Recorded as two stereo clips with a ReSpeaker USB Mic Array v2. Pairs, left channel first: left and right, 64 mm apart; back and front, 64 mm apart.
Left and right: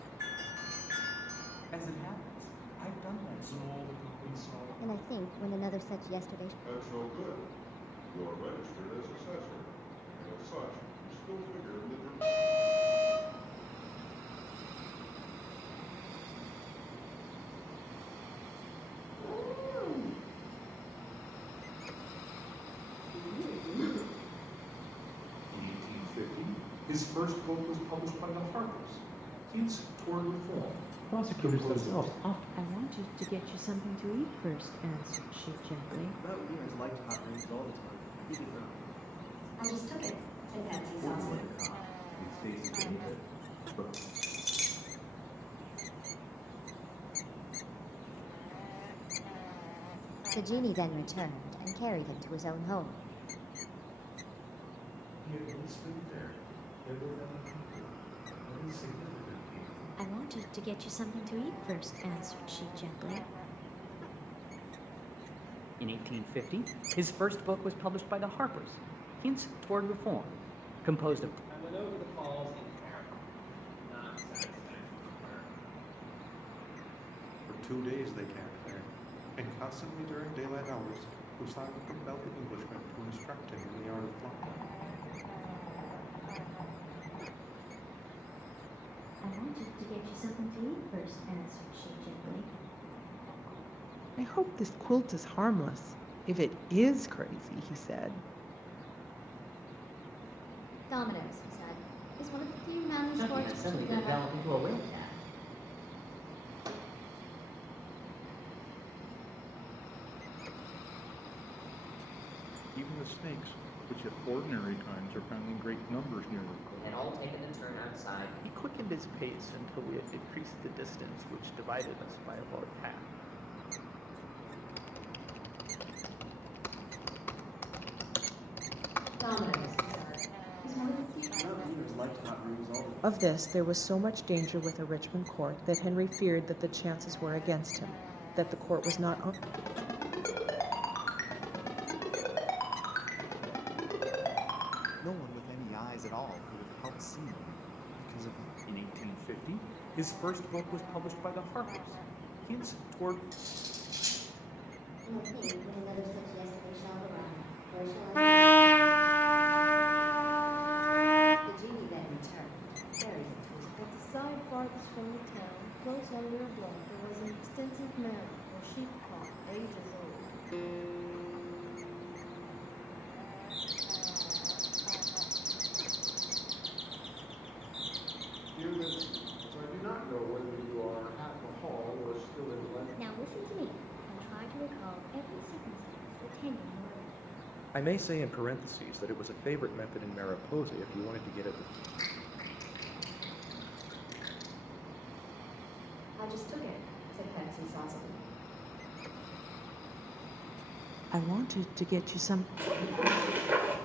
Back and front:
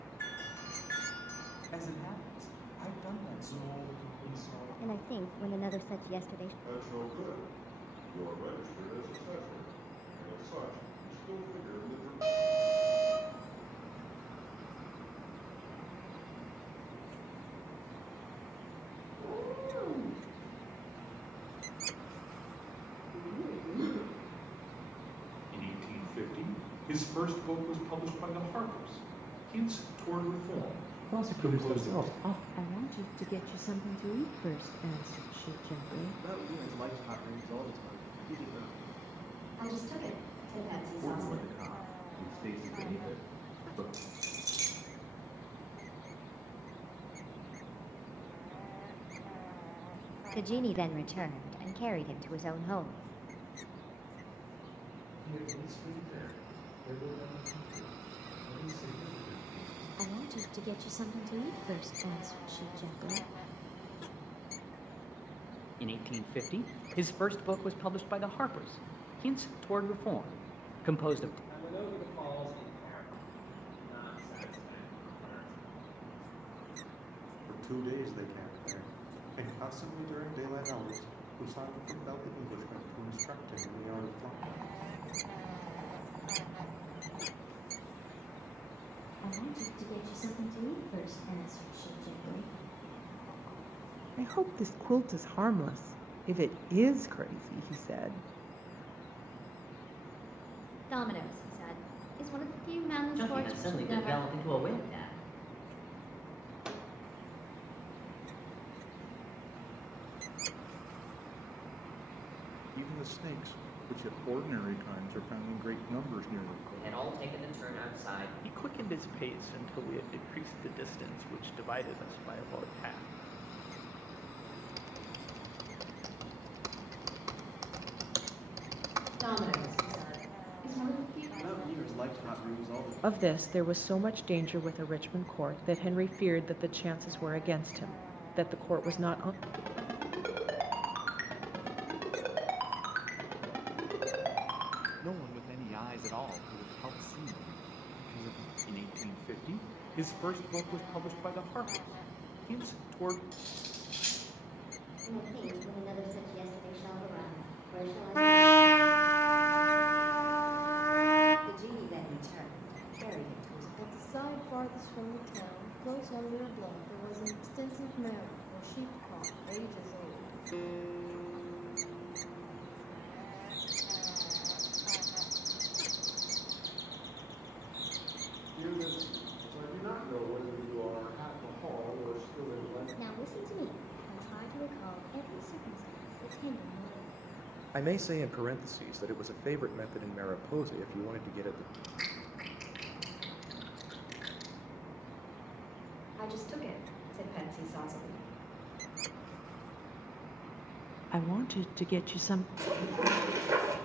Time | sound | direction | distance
0.2 | a doorbell | 130° right | 5.5 m
1.7 | a man speaking | 145° left | 3 m
3.5 | a man speaking | 175° right | 4 m
4.8 | a woman speaking | 125° left | 0.6 m
6.6 | a man speaking | 5° left | 5 m
12.2 | an alarm | 30° left | 5 m
19.2 | a cat meowing | 15° left | 3.5 m
23.1 | laughter | 10° left | 3.5 m
25.5 | a man speaking | 75° right | 4 m
31.1 | a man speaking | 25° left | 1.3 m
32.5 | a woman speaking | 145° right | 0.7 m
36.2 | a man speaking | 40° left | 3 m
39.6 | a woman speaking | 10° right | 8 m
41.0 | a man speaking | 55° left | 2 m
43.9 | keys jangling | 5° right | 2.5 m
50.4 | a woman speaking | 110° left | 0.8 m
55.2 | a man speaking | 5° left | 5.5 m
60.0 | a woman speaking | 5° right | 1.3 m
65.8 | a man speaking | 125° right | 0.8 m
71.5 | a man speaking | straight behind | 3 m
77.5 | a man speaking | 5° right | 2.5 m
84.4 | knocking | 65° left | 5.5 m
89.2 | a woman speaking | 160° right | 2.5 m
94.2 | a woman speaking | 5° left | 0.5 m
100.9 | a woman speaking | 110° left | 2 m
103.2 | a man speaking | 110° right | 4 m
106.7 | a microwave | 75° right | 2.5 m
112.8 | a man speaking | 35° left | 0.9 m
116.7 | a man speaking | 60° left | 4 m
118.4 | a man speaking | 125° right | 0.9 m
124.7 | typing on a keyboard | 35° left | 0.7 m
129.2 | a woman speaking | 60° left | 3.5 m
131.3 | a man speaking | 85° right | 3.5 m
133.0 | a woman speaking | 65° right | 0.7 m
139.4 | a ringtone | 50° left | 3 m
145.0 | a man speaking | 60° left | 0.6 m
148.7 | a man speaking | 130° left | 1.3 m
153.3 | cutlery clinking | 105° right | 4.5 m
155.0 | a woman speaking | 75° right | 4 m
158.2 | a trumpet | 140° left | 0.9 m
161.5 | a woman speaking | 45° left | 4 m
163.8 | a woman speaking | 140° left | 2.5 m
170.5 | a guitar | 140° left | 0.6 m
173.5 | a doorbell | 170° right | 1.1 m
178.6 | a man speaking | 5° left | 5 m
183.0 | a woman speaking | 155° right | 2.5 m
187.7 | a man speaking | 40° left | 0.9 m
191.7 | chewing | 85° left | 3 m
196.2 | a woman speaking | 85° right | 5.5 m
201.1 | a woman speaking | 120° right | 0.6 m
202.6 | dishes clattering | 30° right | 2.5 m